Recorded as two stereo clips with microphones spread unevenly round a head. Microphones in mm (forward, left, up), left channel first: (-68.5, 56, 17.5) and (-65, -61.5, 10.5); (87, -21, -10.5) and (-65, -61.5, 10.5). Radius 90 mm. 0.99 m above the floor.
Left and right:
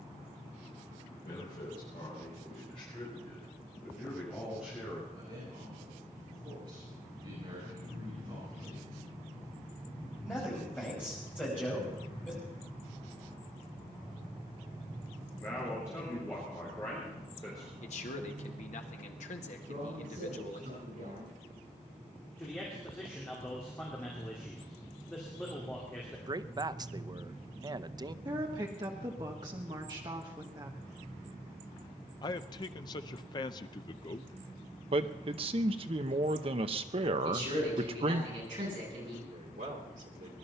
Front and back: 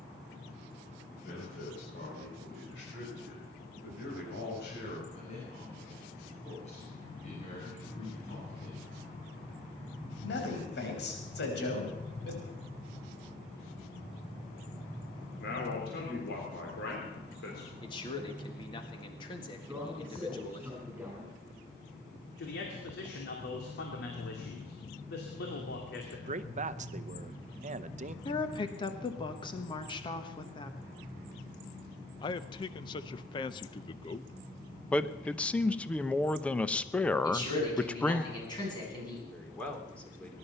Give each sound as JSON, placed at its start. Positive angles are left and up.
{"t": 1.1, "sound": "a man speaking", "azimuth_deg": 50, "distance_m": 6.0}
{"t": 5.1, "sound": "a man speaking", "azimuth_deg": -30, "distance_m": 8.5}
{"t": 10.2, "sound": "a man speaking", "azimuth_deg": 10, "distance_m": 5.0}
{"t": 15.4, "sound": "a man speaking", "azimuth_deg": 20, "distance_m": 3.5}
{"t": 17.8, "sound": "a man speaking", "azimuth_deg": 70, "distance_m": 1.7}
{"t": 19.7, "sound": "a man speaking", "azimuth_deg": -85, "distance_m": 8.5}
{"t": 22.4, "sound": "a man speaking", "azimuth_deg": 10, "distance_m": 2.5}
{"t": 26.3, "sound": "a man speaking", "azimuth_deg": -130, "distance_m": 0.7}
{"t": 28.2, "sound": "a woman speaking", "azimuth_deg": -35, "distance_m": 1.3}
{"t": 32.2, "sound": "a man speaking", "azimuth_deg": 50, "distance_m": 0.5}
{"t": 34.9, "sound": "a man speaking", "azimuth_deg": -60, "distance_m": 0.7}
{"t": 37.2, "sound": "a man speaking", "azimuth_deg": -50, "distance_m": 8.0}
{"t": 39.3, "sound": "a man speaking", "azimuth_deg": -65, "distance_m": 3.0}